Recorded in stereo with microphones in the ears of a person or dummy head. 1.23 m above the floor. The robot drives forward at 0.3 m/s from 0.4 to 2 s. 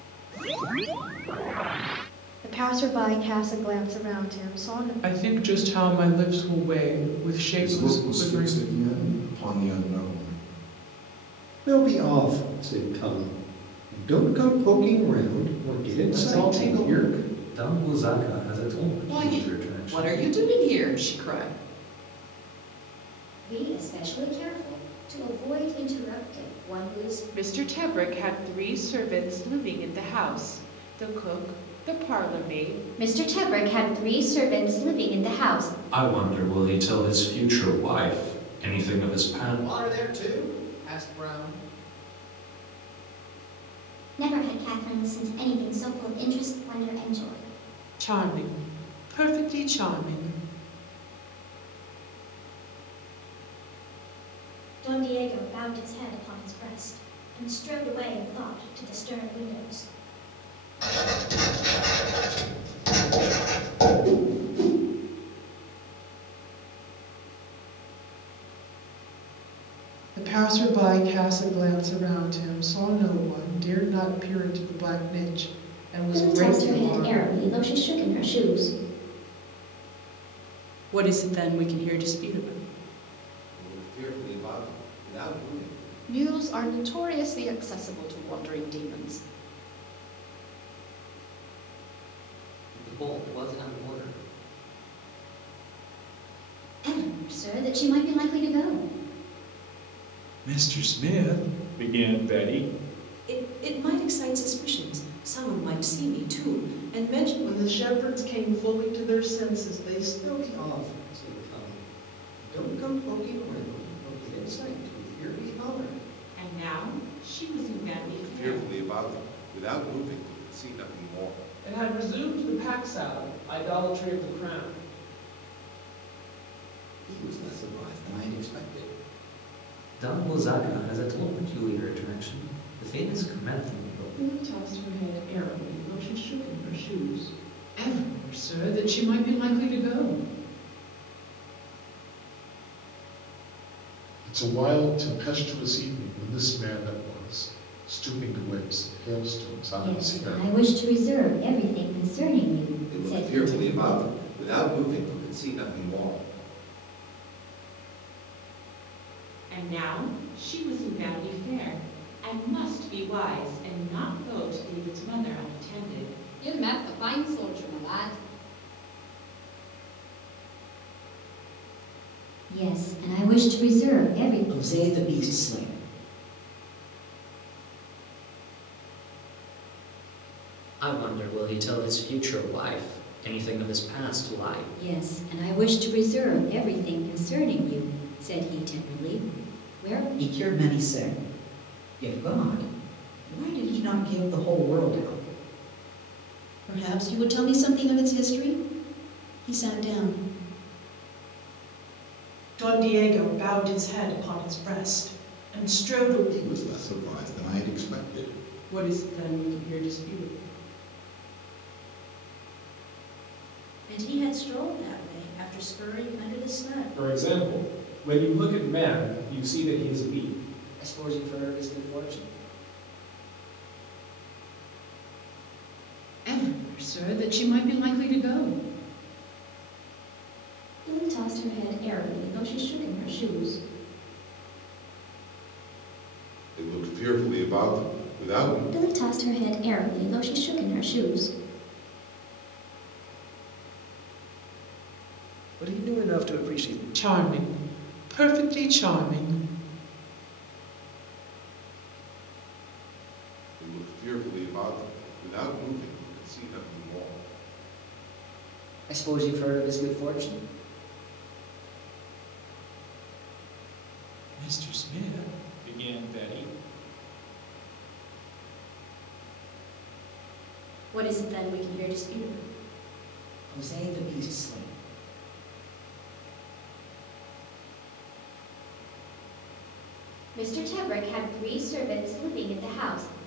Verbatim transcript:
The passerby cast a glance around him, saw him. I think just how my lips will weigh with His shapeless, look was quivering. fixed again upon the unknown. "We'll be off," said Tom. "Don't come poking around or get inside. Let's all take a look. Dame Bozaka has its own peculiar attraction." "What are you doing here?" she cried. "Be especially careful to avoid interrupting one who is..." Mister Tebrick had three servants living in the house. The cook, the parlour maid. Mister Tebrick had three servants living in the house. "I wonder will he tell his future wife anything of his past?" "Water there too?" asked Brown. Never had Catherine listened to anything so full of interest, wonder, and joy. Charming. Perfectly charming. Don Diego bowed his head upon his breast and strode away in thought to the stern windows. The passer-by cast a glance around him, saw no one, dared not peer into the black niche, and was greatly alarmed. Helen tossed her head airily, though she shook in her shoes. "What is it, then, we can hear dispute about?" "We were fearfully about them, without moving." "Mules are notoriously accessible to wandering demons." "The bolt was out of order." "Heaven, sir, that she might be likely to go." "Mister Smith," began Betty. It it might excite suspicions. Someone might see me, too, and mention..." When the shepherds came fully to their senses, they still be off," said Tom. "Don't come poking around or get in sight. Do you hear me holler?" And now she was in badly feared. Fearfully about them, without moving, we could see nothing more. It had resumed the pack saddle, idolatry of the crown. He was less surprised than I had expected. Dame Bozaka has its own peculiar attraction. The famous chrysanthemum. Lily tossed her head airily, though she shook in her shoes. "Evermore, sir, that she might be likely to go." It's a wild, tempestuous evening when this man that was, stooping to wipe some hailstones out of his hair. "Yes, I wish to reserve everything concerning you," They looked fearfully about them. Without moving, we could see nothing more. And now she was in Vanity Fair, and must be wise and not go to David's mother unattended. "You met a fine soldier, my lad." "Yes, and I wish to reserve every..." "Jose the Beast Slayer." "I wonder will he tell his future wife anything of his past life?" "Yes, and I wish to reserve everything concerning you," said he tenderly. "Where..." "He cured many sick. If God, why did he not give the whole world health?" "Perhaps you would tell me something of its history?" He sat down. Don Diego bowed his head upon his breast and strode away. He was less surprised than I had expected. "What is it, then, we can hear dispute about?" And he had strolled that way after spurring under the sled. "For example, when you look at man, you see that he is weak." "I suppose you've heard of his good fortune?" "Evermore, sir, that she might be likely to go." Lily tossed her head airily, though she shook in her shoes. They looked fearfully about them, without..." Lily tossed her head airily, though she shook in her shoes. "But he knew enough to appreciate..." "Charming. Perfectly charming." They looked fearfully about them. Without moving, we could see nothing more. "I suppose you've heard of his good fortune?" "Mister Smith," began Betty. "What is it, then, we can hear dispute about?" "Jose the Beast Slayer." Mister Tebrick had three servants living in the house.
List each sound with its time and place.
2.4 s a woman speaking: 5° right (ahead or behind), 0.5 m
5.0 s a woman speaking: 70° right (ahead or behind), 0.7 m
7.6 s a man speaking: 20° right (ahead or behind), 1.1 m
11.7 s a man speaking: 55° right (ahead or behind), 0.6 m
16.1 s a woman speaking: 30° right (ahead or behind), 0.9 m
17.5 s a man speaking: 50° right (ahead or behind), 1.7 m
19.1 s a woman speaking: 60° right (ahead or behind), 0.9 m
23.4 s a woman speaking: 10° left (ahead or behind), 0.9 m
27.3 s a woman speaking: 40° right (ahead or behind), 0.5 m
33.0 s a woman speaking: 10° left (ahead or behind), 0.8 m
35.9 s a man speaking: 55° right (ahead or behind), 1.9 m
39.6 s a man speaking: 5° right (ahead or behind), 1.5 m
44.2 s a woman speaking: 15° right (ahead or behind), 1.3 m
48.0 s a woman speaking: 85° left, 0.5 m
54.8 s a woman speaking: 25° left (ahead or behind), 1.8 m
60.8 s writing: 55° left (ahead or behind), 1.8 m
64.0 s a whoosh: 50° right (ahead or behind), 1.0 m
70.2 s a woman speaking: 60° right (ahead or behind), 1.0 m
76.1 s a woman speaking: 50° left (ahead or behind), 1.8 m
80.9 s a woman speaking: 75° right (ahead or behind), 0.6 m
83.6 s a man speaking: 20° left (ahead or behind), 1.6 m
86.1 s a woman speaking: 5° left (ahead or behind), 0.5 m
92.7 s a man speaking: 35° left (ahead or behind), 0.8 m
96.8 s a woman speaking: 45° right (ahead or behind), 1.5 m
100.5 s a man speaking: 55° right (ahead or behind), 0.5 m
103.3 s a woman speaking: 55° right (ahead or behind), 0.8 m
107.4 s a woman speaking: 40° left (ahead or behind), 0.9 m
110.2 s a man speaking: 55° left (ahead or behind), 1.9 m
116.4 s a woman speaking: 65° left (ahead or behind), 2.0 m
118.0 s a man speaking: 55° right (ahead or behind), 0.6 m
121.6 s a woman speaking: 15° right (ahead or behind), 1.4 m
127.1 s a man speaking: 70° right (ahead or behind), 0.7 m
130.0 s a man speaking: 85° left, 1.0 m
134.2 s a woman speaking: 55° right (ahead or behind), 1.3 m
137.8 s a woman speaking: 60° left (ahead or behind), 1.1 m
144.2 s a man speaking: 5° right (ahead or behind), 1.3 m
149.8 s a woman speaking: 35° left (ahead or behind), 1.7 m
152.9 s a man speaking: 85° right, 1.1 m
159.5 s a woman speaking: 45° right (ahead or behind), 0.8 m
166.4 s a woman speaking: 35° left (ahead or behind), 0.9 m
172.5 s a woman speaking: 80° left, 0.8 m
174.5 s a man speaking: 55° left (ahead or behind), 0.5 m
180.8 s a man speaking: 65° left (ahead or behind), 0.8 m
184.8 s a woman speaking: 45° left (ahead or behind), 0.6 m
190.2 s a man speaking: 25° right (ahead or behind), 1.1 m
196.7 s a woman speaking: 35° left (ahead or behind), 0.6 m
202.6 s a woman speaking: 45° right (ahead or behind), 1.8 m
206.3 s a man speaking: 65° left (ahead or behind), 0.6 m
208.7 s a woman speaking: 60° left (ahead or behind), 0.8 m
213.9 s a woman speaking: 55° left (ahead or behind), 1.3 m
216.9 s a man speaking: 20° right (ahead or behind), 1.2 m
220.8 s a man speaking: 15° right (ahead or behind), 1.4 m
226.2 s a woman speaking: 50° left (ahead or behind), 0.6 m
230.8 s a woman speaking: 35° left (ahead or behind), 1.4 m
236.6 s a man speaking: 70° right (ahead or behind), 1.3 m
238.7 s a woman speaking: 70° left (ahead or behind), 0.7 m
245.6 s a man speaking: 50° right (ahead or behind), 0.6 m
246.9 s a woman speaking: 50° right (ahead or behind), 0.6 m
253.6 s a man speaking: 75° right (ahead or behind), 0.5 m
258.9 s a man speaking: 10° right (ahead or behind), 0.7 m
264.4 s a man speaking: 30° right (ahead or behind), 0.8 m
270.9 s a woman speaking: 65° right (ahead or behind), 1.0 m
273.5 s a man speaking: 40° right (ahead or behind), 1.6 m
280.4 s a woman speaking: 25° left (ahead or behind), 0.9 m